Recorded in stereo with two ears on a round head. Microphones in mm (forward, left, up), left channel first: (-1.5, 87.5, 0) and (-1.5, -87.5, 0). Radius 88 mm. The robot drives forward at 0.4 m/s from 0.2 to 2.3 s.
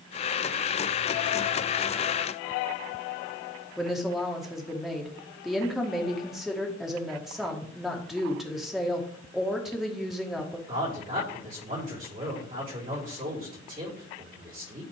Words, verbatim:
When this allowance has been made, the income may be considered as a net sum not due to the sale or to the using up of... God did not make this wondrous world without your young souls to tempt or to mislead.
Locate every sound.
3.8 s a woman speaking: centre (ahead or behind), 1.3 m
10.7 s a man speaking: 40° right (ahead or behind), 3.5 m